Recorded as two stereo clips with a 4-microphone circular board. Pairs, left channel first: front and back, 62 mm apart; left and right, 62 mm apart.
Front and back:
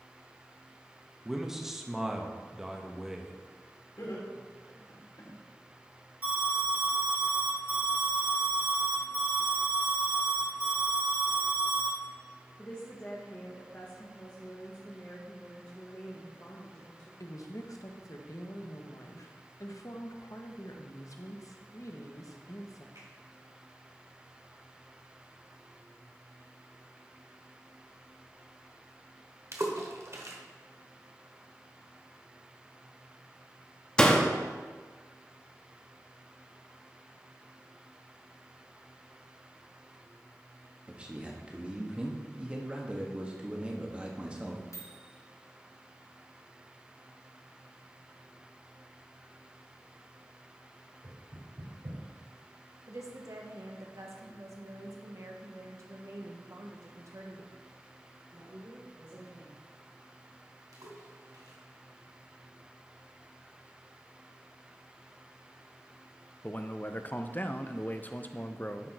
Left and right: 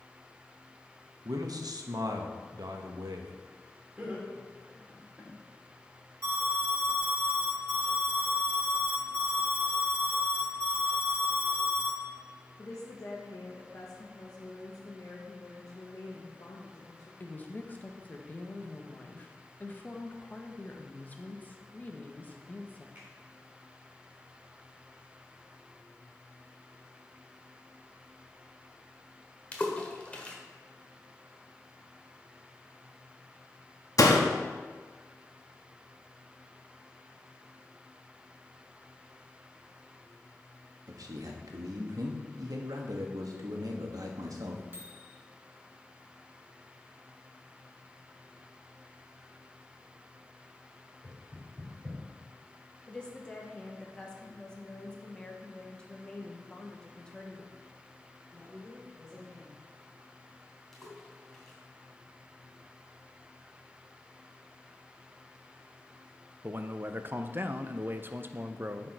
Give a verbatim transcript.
Wemyss's smile died away. It is the dead hand that best compels wounds the American women to remain in bondage. It was mixed up with their daily home life and formed part of their amusements, readings, and such. She had to leave me, yet rather it was to a neighbor like myself. It is the dead hand that thus compels millions of American women to remain in bondage of eternity. Now we do it as okay. But when the weather calms down and the waves once more grow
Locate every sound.
1.2 s a man speaking: 95° right, 1.0 m
4.0 s laughter: 25° right, 3 m
6.2 s an alarm: 120° right, 2.5 m
12.6 s a woman speaking: 55° left, 1.2 m
17.2 s a woman speaking: 30° left, 1.0 m
22.9 s a finger snap: 155° right, 4 m
29.5 s a splash: 155° left, 1.2 m
34.0 s a door slam: 75° left, 0.9 m
40.9 s a man speaking: 105° right, 1.2 m
44.7 s a microwave: 35° right, 1.1 m
51.0 s knocking: 175° left, 3 m
52.9 s a woman speaking: 165° left, 1.1 m
58.3 s a woman speaking: 165° left, 3.5 m
60.7 s a splash: 175° left, 2.5 m
66.4 s a man speaking: 50° right, 0.5 m